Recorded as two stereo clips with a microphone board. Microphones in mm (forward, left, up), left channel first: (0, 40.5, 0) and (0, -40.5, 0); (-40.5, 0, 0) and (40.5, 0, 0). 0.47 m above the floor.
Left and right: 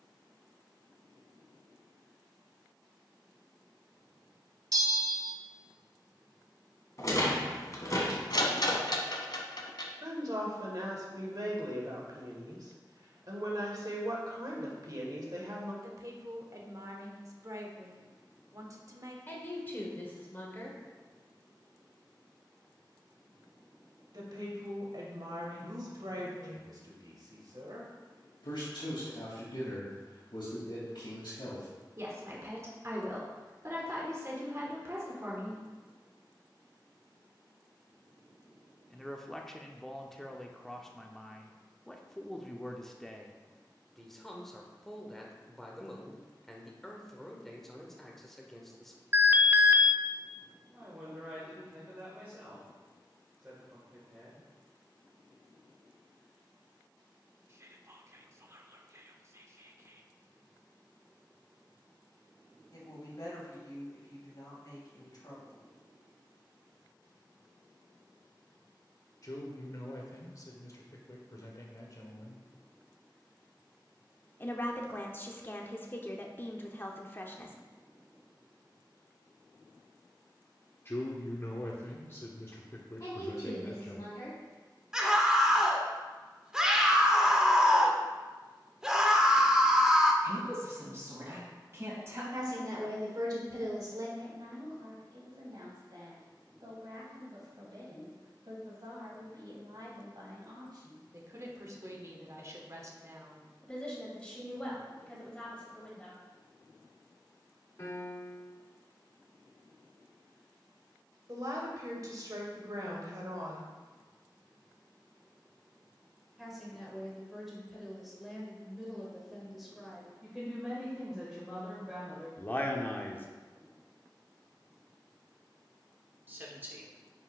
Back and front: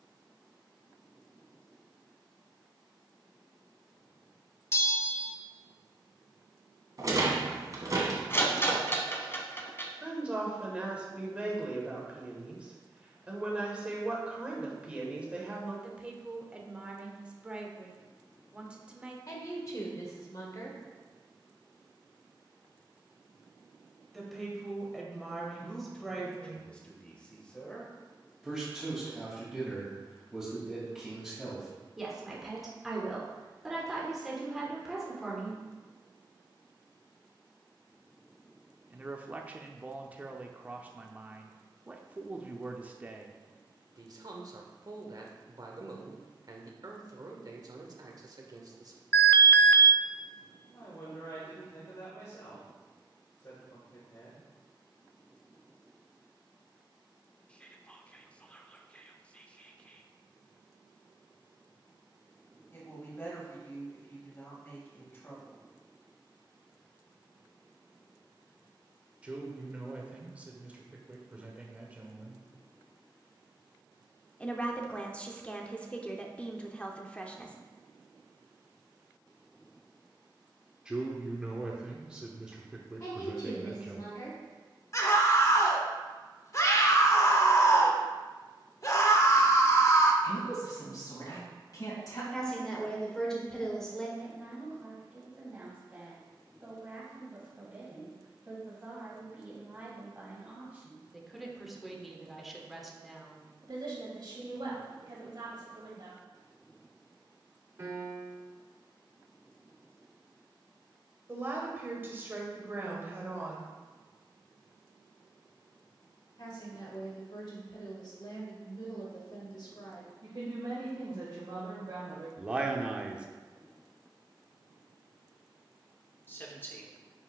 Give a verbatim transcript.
Friends often ask me vaguely about peonies, and when I say what kind of peonies, they have no. The people admiring his bravery wanted to make. And you too, Missus Munger. The people admiring his Who tried bravery. Mister Deasy, sir? First toast after dinner was the dead king's health. Yes, my pet, I will. But I thought you said you had no present for me. And the reflection involuntarily crossed my mind. What fools we were to stay. These humps are pulled at by the moon, and the Earth rotates on its axis against the sun. I wonder I didn't think of that myself, said Pumpkinhead. It will be better for you if you do not make any trouble. Job, you know, I think, said Mister Pickwick, presenting that gentleman. In a rapid glance, she scanned his figure that beamed with health and freshness. Job, you know, I think, said Mister Pickwick, and presenting you too, that Missus gentleman. Munger. Pampers of some sort. I can't tell. Passing that way on the verge of the pitiless lake. At nine o'clock, it was announced that, though laughter was forbidden, the bazaar would be enlivened by an auction. They couldn't persuade me that I should rest now. A position that she knew well, because it was opposite the window. The lad appeared to strike the ground head-on. Passing that way, the Virgin Pitiless landed in the middle of the fen described. You can do many things that your mother and grandmother. Lionized. seventeen.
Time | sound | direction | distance
4.7 | a bell | 125° right | 0.6 m
7.0 | a rattle | 45° left | 1.6 m
8.3 | a rattle | 120° left | 0.9 m
10.0 | a woman speaking | 70° right | 1.8 m
15.8 | a woman speaking | 70° right | 1.1 m
19.3 | a woman speaking | 145° left | 1.4 m
24.1 | a woman speaking | 90° right | 2 m
25.6 | a man speaking | 105° right | 2.0 m
28.4 | a man speaking | 90° left | 2 m
32.0 | a woman speaking | 85° right | 1.5 m
38.9 | a man speaking | 15° left | 0.7 m
44.0 | a man speaking | 5° left | 1.2 m
49.1 | an alarm | 135° right | 0.6 m
50.7 | a man speaking | 150° right | 1.9 m
57.5 | whispering | 115° right | 0.8 m
62.7 | a woman speaking | 120° left | 2.5 m
69.2 | a man speaking | 70° left | 1.4 m
74.4 | a woman speaking | 120° left | 0.8 m
80.8 | a man speaking | 70° left | 0.9 m
83.0 | a woman speaking | 135° left | 3.5 m
84.9 | a scream | 165° right | 1.2 m
90.2 | a woman speaking | 145° right | 3 m
92.3 | a woman speaking | 100° right | 1.6 m
94.2 | a woman speaking | 70° right | 3.5 m
101.1 | a woman speaking | 85° right | 1.2 m
103.6 | a woman speaking | 15° left | 2.5 m
107.8 | a piano | 45° left | 1.5 m
111.3 | a woman speaking | 60° right | 2.0 m
116.4 | a woman speaking | straight behind | 1.6 m
120.2 | a woman speaking | 10° right | 1.9 m
122.4 | a man speaking | 60° left | 0.8 m
126.3 | a man speaking | 135° right | 0.8 m